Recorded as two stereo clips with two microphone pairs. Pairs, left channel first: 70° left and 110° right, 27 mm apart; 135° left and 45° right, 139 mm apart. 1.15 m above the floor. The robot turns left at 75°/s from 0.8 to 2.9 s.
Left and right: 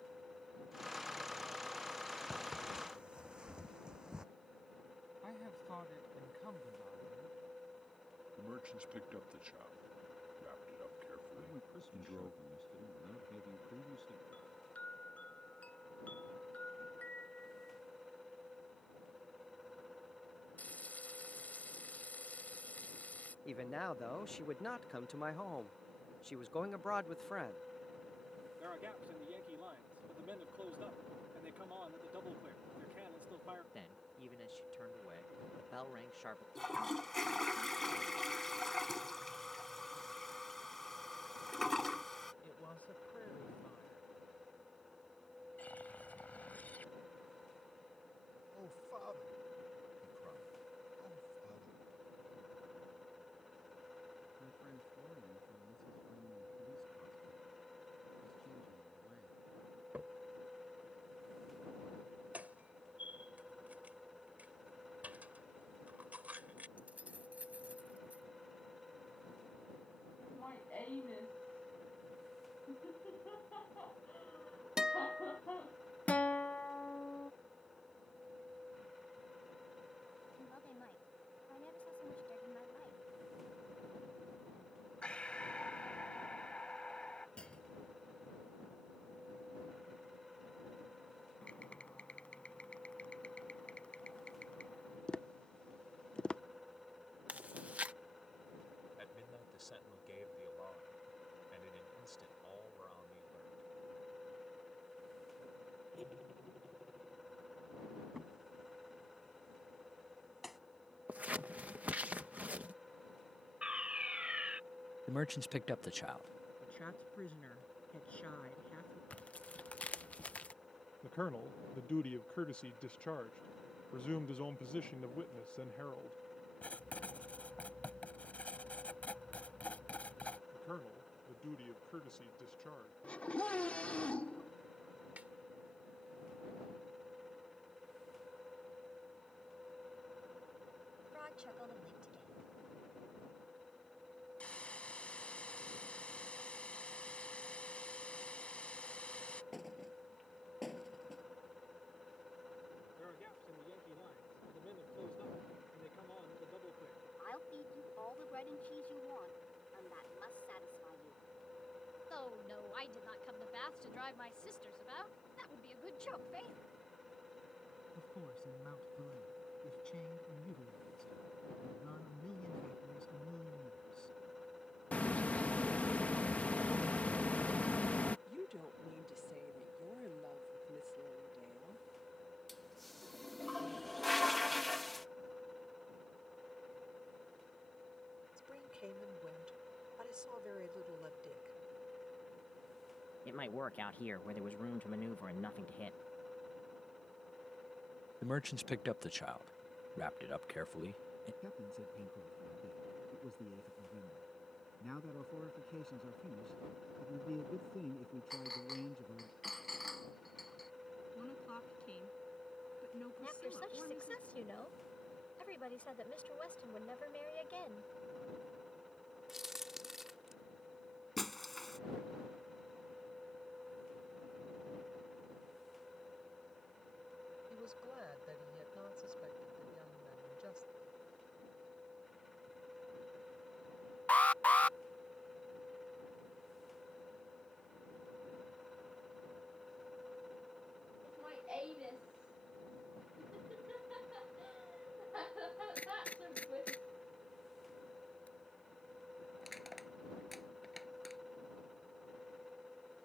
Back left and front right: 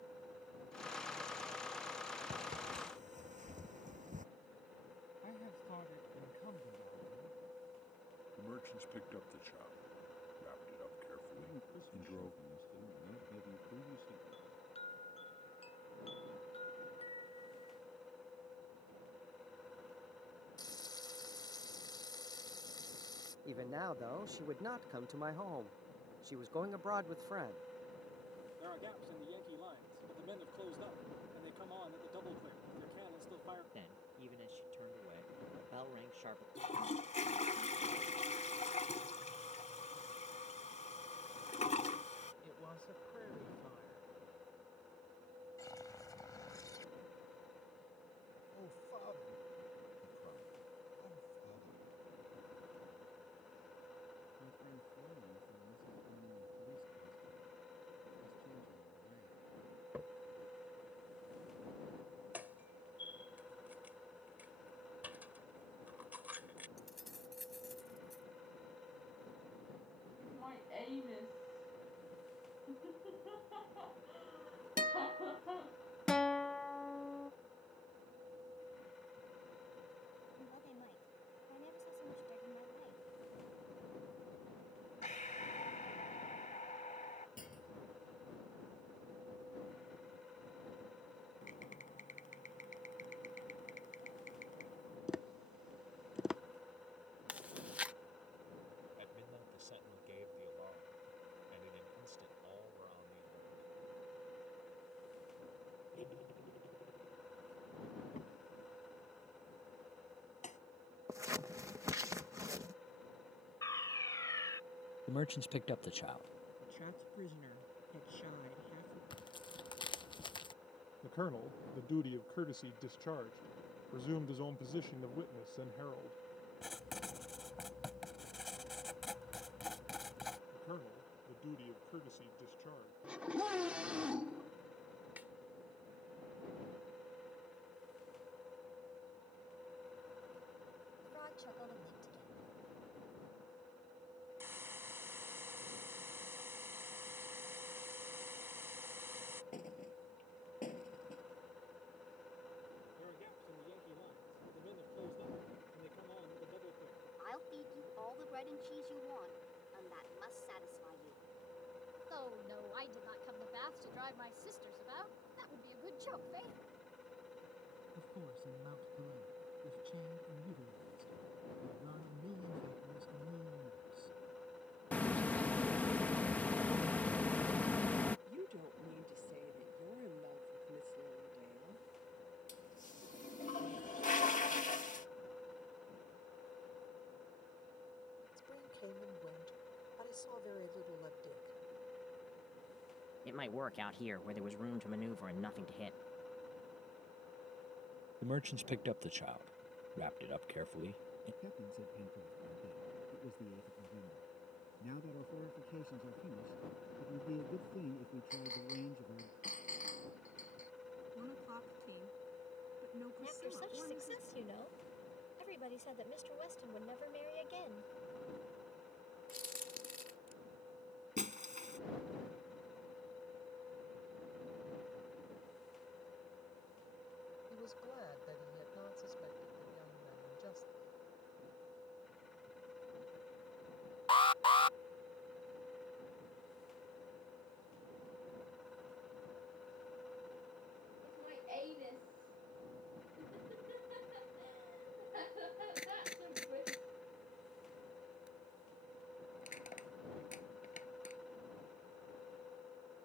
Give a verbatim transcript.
I have thought it incumbent on you. The merchants picked up the child, wrapped it up carefully, and drove. Even now, though, she would not come to my home. She was going abroad with Fred. There are gaps in the Yankee lines, but the men have closed up, and they come on at the double quick. Their cannons still fire. Then, even as she turned away, the bell rang sharply. It was a prairie fire. Oh, Father! He cried. Oh, Father! I'm flying from Missus Unnamed police costume. He's changing my way. My anus. Mother, Mike, I never saw so much blood in my life. Sentinel gave the alarm, and in an instant all were on the alert. The merchants picked up the child. Trapped prisoner, Heckside. The colonel, the duty of courtesy discharged, resumed his own position of witness and herald. Colonel, the duty of courtesy discharged. Frog chuckled and licked again. There are gaps in the Yankee lines. The men have closed up, and they come on with a double quick. I'll feed you all the bread and cheese you want. And that must satisfy you. Oh, no, I did not come to Bath to drive my sisters about. That would be a good joke, Faith. Of course, in Mount Peru, with chained and mutilated, we've gone a million acres, a million years. You don't mean to say that you're in love with Miss Lilydale? Spring came and went. But I saw very little of Dick. It might work out here, where there was room to maneuver and nothing to hit. The merchants picked up the child, wrapped it up carefully. Nothing said painful for a bit. It was the eighth of November. Now that our fortifications are finished, it would be a good thing if we tried the range of our... One o'clock came, but no Priscilla. After such success, you know. Everybody said that Mister Weston would never marry again. He was glad that he had not suspected the young man unjustly. My anus. That's a good.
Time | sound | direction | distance
2.3 | footsteps | 25° right | ?
5.2 | a man speaking | 160° left | ?
8.4 | a man speaking | 150° right | ?
11.3 | a man speaking | 150° left | ?
14.3 | a chime | 95° left | ?
20.6 | frying | 75° left | ?
23.4 | a man speaking | 5° left | ?
28.6 | a man speaking | 100° right | ?
33.7 | a man speaking | 15° right | ?
36.5 | a toilet flushing | 150° left | ?
42.4 | a woman speaking | 55° left | ?
45.6 | a whoosh | 70° left | ?
48.5 | a man speaking | 175° left | ?
54.4 | a man speaking | 145° left | ?
59.9 | a crack | 120° right | ?
66.8 | keys jangling | 135° right | ?
70.2 | laughter | 45° left | ?
74.8 | a guitar | 45° right | ?
76.1 | a guitar | 50° left | ?
80.4 | a woman speaking | 105° left | ?
85.0 | breathing | 115° left | ?
87.4 | a clunk | 120° left | ?
91.4 | typing on a keyboard | 110° left | ?
95.1 | tapping | 45° left | ?
97.3 | chewing | 125° right | ?
99.0 | a man speaking | 15° right | ?
105.9 | cutlery clinking | 165° left | ?
108.2 | a crack | 165° left | ?
111.1 | scissors | 110° right | ?
113.6 | a fire alarm | 155° right | ?
115.1 | a man speaking | 155° left | ?
116.6 | a woman speaking | 110° left | ?
119.1 | tearing paper | 85° left | ?
121.0 | a man speaking | 90° left | ?
126.6 | writing | 45° left | ?
130.5 | a man speaking | 130° left | ?
133.0 | a scream | 40° left | ?
135.2 | a snare drum | 120° right | ?
141.0 | a woman speaking | 160° right | ?
144.4 | a hiss | 30° left | ?
149.5 | a thud | 160° left | ?
153.0 | a man speaking | 115° left | ?
157.2 | a woman speaking | 50° left | ?
162.1 | a woman speaking | 20° left | ?
167.9 | a man speaking | 10° left | ?
174.9 | a hiss | 60° left | ?
178.3 | a woman speaking | 30° right | ?
182.5 | a toilet flushing | 155° left | ?
188.4 | a woman speaking | 165° right | ?
193.2 | a man speaking | 50° left | ?
198.2 | a man speaking | 15° right | ?
201.4 | a man speaking | 145° left | ?
208.3 | a clink | 160° left | ?
211.2 | a woman speaking | 25° left | ?
213.2 | a woman speaking | 105° left | ?
219.3 | a crack | 35° right | ?
221.2 | breaking glass | 15° right | ?
227.5 | a woman speaking | 160° right | ?
234.1 | an alarm | 85° left | ?
241.0 | laughter | 60° right | ?
245.8 | a gunshot | 40° left | ?
249.4 | crushing | 160° left | ?